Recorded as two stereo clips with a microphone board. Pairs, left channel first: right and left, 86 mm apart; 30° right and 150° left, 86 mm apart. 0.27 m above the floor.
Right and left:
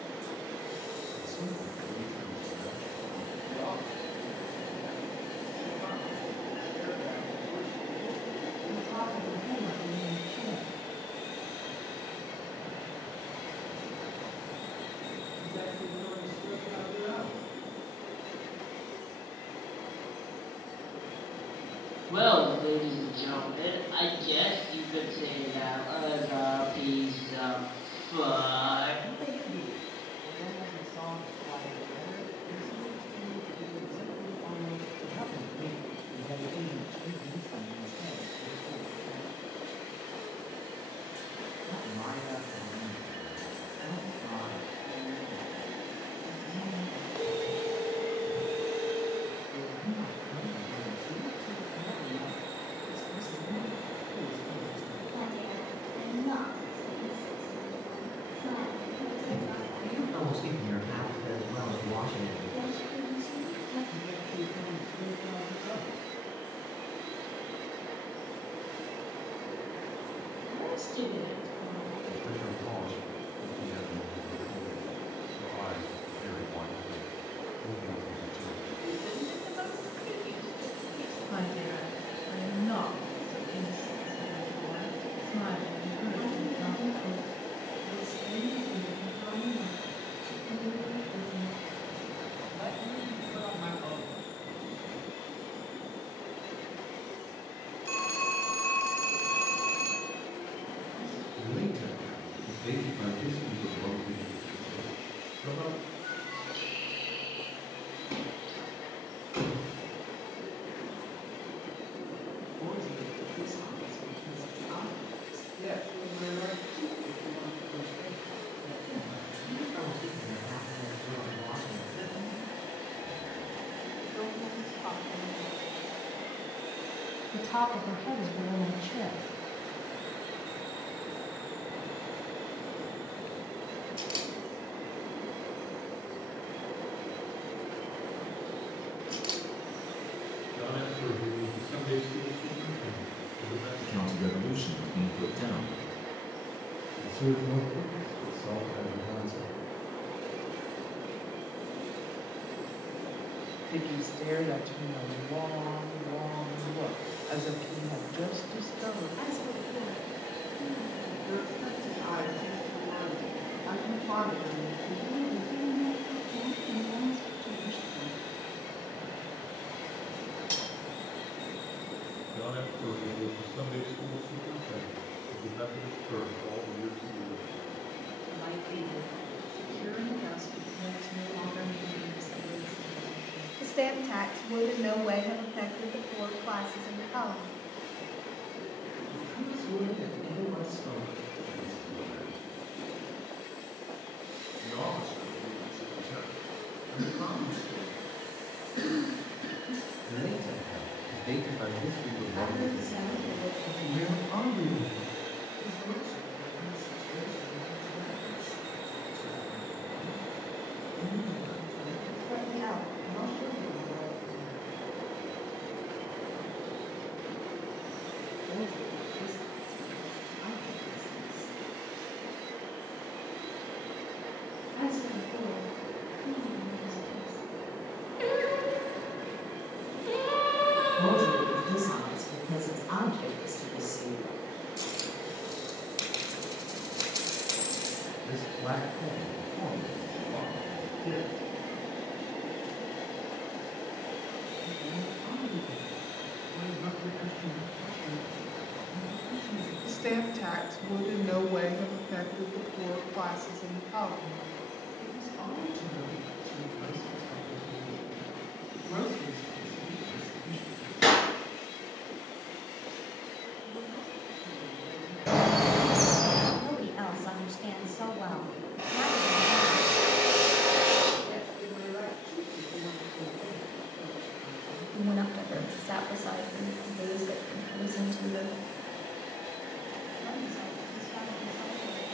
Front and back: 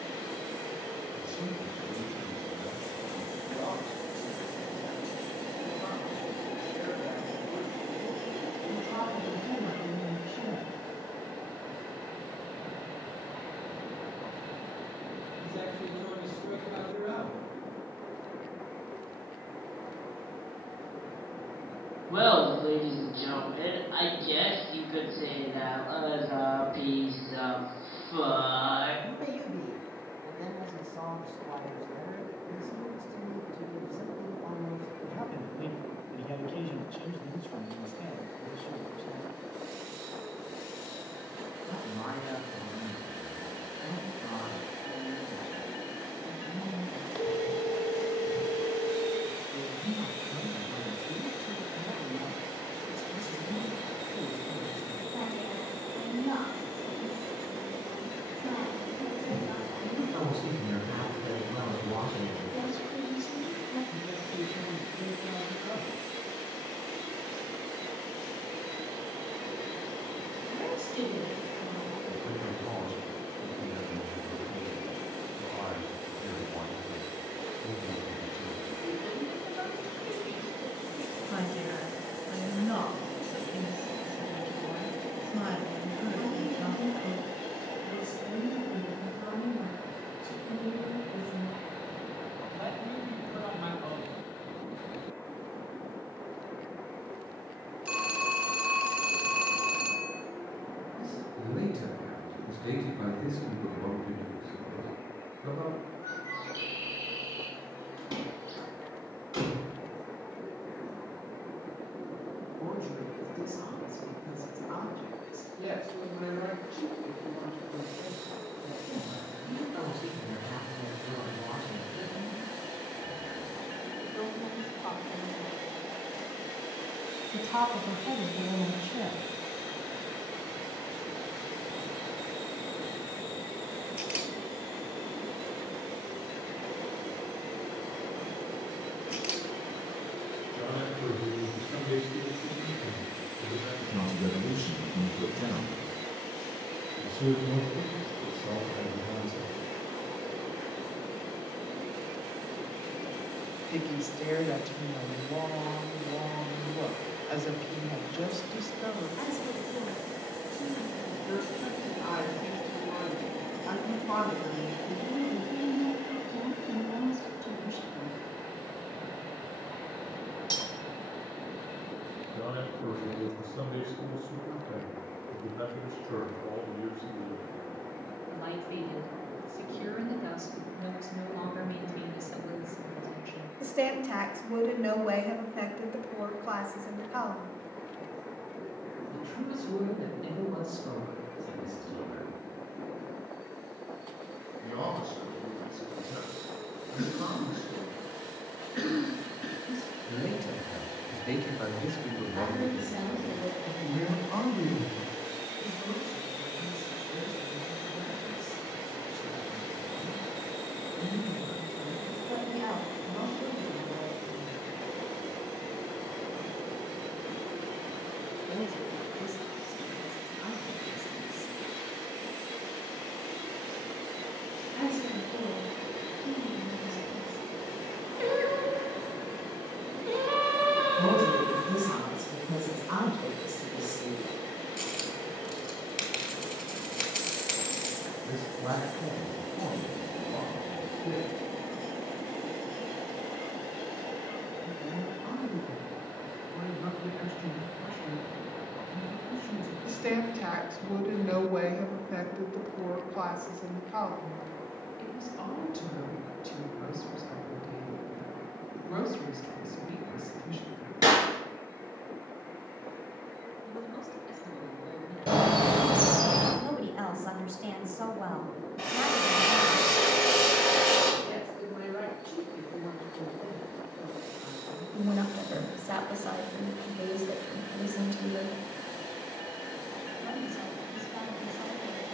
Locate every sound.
1.1 s a man speaking: 70° left, 1.5 m; by 3.4 s 150° left, 1.9 m
3.5 s a man speaking: 120° left, 4 m
8.7 s a woman speaking: 95° left, 1.9 m
15.4 s a man speaking: 145° left, 4 m
22.1 s laughter: 105° left, 2.5 m
29.0 s a man speaking: 160° right, 1.4 m
35.0 s a man speaking: 90° right, 1.0 m
41.7 s a man speaking: 65° left, 2.5 m
47.1 s a phone ringing: 50° left, 1.3 m
49.5 s a man speaking: 100° left, 2 m
55.1 s a woman speaking: 105° left, 4 m
59.2 s a man speaking: 165° left, 2.5 m
62.5 s a woman speaking: 75° left, 1.4 m
63.9 s a man speaking: 175° left, 3.5 m
70.4 s a woman speaking: 80° left, 2.5 m
72.1 s a man speaking: 170° right, 1.4 m
78.8 s a woman speaking: 125° left, 1.0 m
81.3 s a woman speaking: 140° right, 1.4 m
86.1 s a woman speaking: 170° left, 3 m
92.5 s a man speaking: 135° left, 1.7 m
97.8 s a phone ringing: 145° right, 1.2 m
101.0 s a man speaking: 165° left, 2.5 m
106.0 s a bird: 95° left, 2.5 m
108.0 s a door slam: 140° left, 2 m
112.6 s a woman speaking: 95° left, 2.5 m
115.6 s a woman speaking: 145° left, 3 m
118.8 s a man speaking: 145° left, 3 m
124.0 s a woman speaking: straight ahead, 1.1 m
127.3 s a woman speaking: 165° right, 1.5 m
134.0 s a camera shutter: 80° left, 0.8 m
140.6 s a man speaking: 175° left, 4 m
143.8 s a man speaking: 175° right, 2.5 m
147.0 s a man speaking: 155° left, 3 m
153.7 s a woman speaking: 65° left, 1.0 m
159.2 s a woman speaking: 50° right, 1.1 m
161.2 s a woman speaking: 60° left, 1.9 m
164.9 s a woman speaking: 110° left, 2 m
170.5 s cutlery clinking: 25° right, 1.0 m
172.3 s a man speaking: 170° right, 2.5 m
178.3 s a woman speaking: 115° left, 1.8 m
183.6 s a woman speaking: 130° left, 0.9 m
189.1 s a man speaking: 135° left, 1.9 m
194.6 s a man speaking: 170° left, 3 m
197.0 s a cough: 75° left, 3 m
199.7 s a man speaking: 55° left, 1.0 m
202.3 s a woman speaking: 125° left, 3.5 m
203.7 s a man speaking: 170° left, 1.1 m
205.6 s a man speaking: 135° left, 1.9 m
212.1 s a woman speaking: 130° left, 1.9 m
218.5 s a woman speaking: 65° left, 2.5 m
224.8 s a woman speaking: 110° left, 4 m
228.2 s singing: 165° right, 1.0 m
231.0 s a woman speaking: 170° left, 2.5 m
234.8 s a dropped coin: 55° left, 1.5 m
238.2 s a man speaking: straight behind, 3 m
244.6 s a man speaking: 90° left, 1.7 m
249.8 s a woman speaking: 170° right, 0.9 m
255.0 s a woman speaking: 75° right, 1.6 m
261.0 s a clap: straight behind, 2.5 m
263.7 s a man speaking: 65° left, 2.5 m
265.3 s a bird: straight behind, 1.8 m
266.6 s a woman speaking: 155° right, 1.1 m
268.8 s a drill: 55° left, 1.8 m
271.2 s a woman speaking: 95° left, 1.7 m
274.9 s a woman speaking: 130° left, 1.1 m
280.2 s a woman speaking: 150° left, 1.7 m